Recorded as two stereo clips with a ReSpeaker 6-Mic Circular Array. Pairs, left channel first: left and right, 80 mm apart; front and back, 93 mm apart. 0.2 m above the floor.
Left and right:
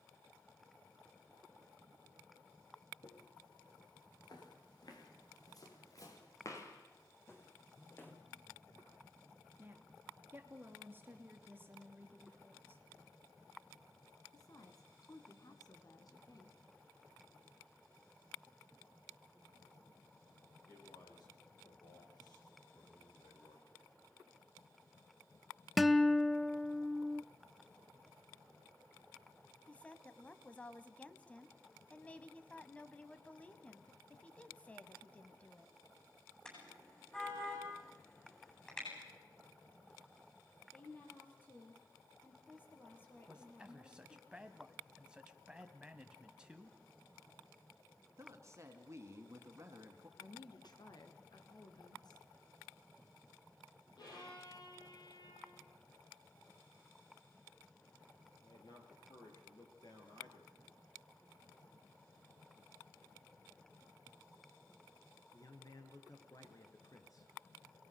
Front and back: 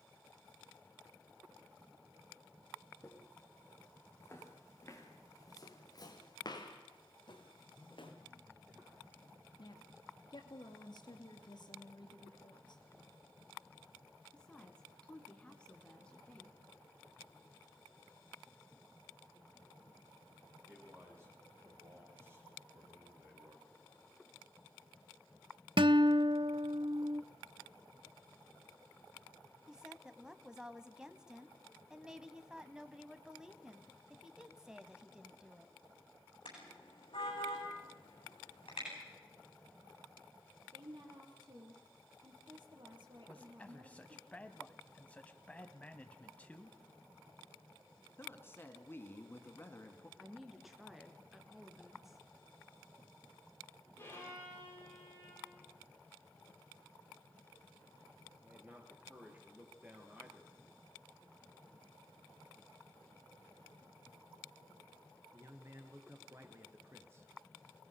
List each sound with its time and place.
3.0 s footsteps: 70° left, 5 m; by 8.1 s 25° left, 4.5 m
7.7 s a man speaking: 140° left, 9.5 m
9.6 s a woman speaking: 30° right, 2.5 m
14.3 s a woman speaking: 80° left, 2.5 m
20.7 s a man speaking: 120° left, 8 m
25.8 s a guitar: straight behind, 0.5 m
29.7 s a woman speaking: 115° left, 1.0 m
36.5 s a car horn: 10° left, 9 m
40.7 s a woman speaking: 155° left, 5 m
43.3 s a man speaking: 40° right, 1.1 m
48.2 s a woman speaking: 55° right, 2.5 m
50.2 s a woman speaking: 95° left, 2.5 m
54.0 s a violin: 65° left, 8 m
58.4 s a man speaking: 110° left, 4.5 m
65.3 s a man speaking: 125° left, 3 m